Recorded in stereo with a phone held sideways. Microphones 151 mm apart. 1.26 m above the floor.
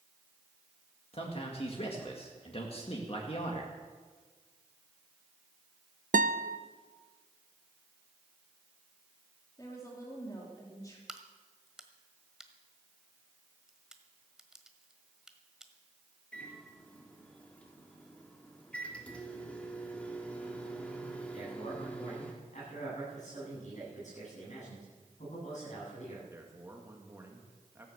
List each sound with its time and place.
1.1 s a man speaking: 45° left (ahead or behind), 1.9 m
6.1 s a guitar: 65° right (ahead or behind), 0.7 m
9.6 s a woman speaking: 25° left (ahead or behind), 2.5 m
11.1 s a crack: 5° right (ahead or behind), 1.4 m
16.3 s a microwave: 10° left (ahead or behind), 2 m
21.3 s a man speaking: 55° left (ahead or behind), 9.5 m
26.3 s a man speaking: 15° right (ahead or behind), 2 m